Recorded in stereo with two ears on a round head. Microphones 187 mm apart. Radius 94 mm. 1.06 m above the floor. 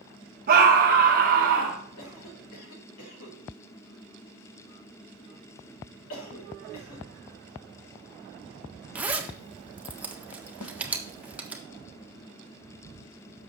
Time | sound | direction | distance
0.5 | a scream | 45° right (ahead or behind) | 1.6 m
2.0 | a cough | 75° left (ahead or behind) | 4 m
8.9 | a zipper | 10° right (ahead or behind) | 1.4 m
10.6 | a snare drum | 80° left | 0.8 m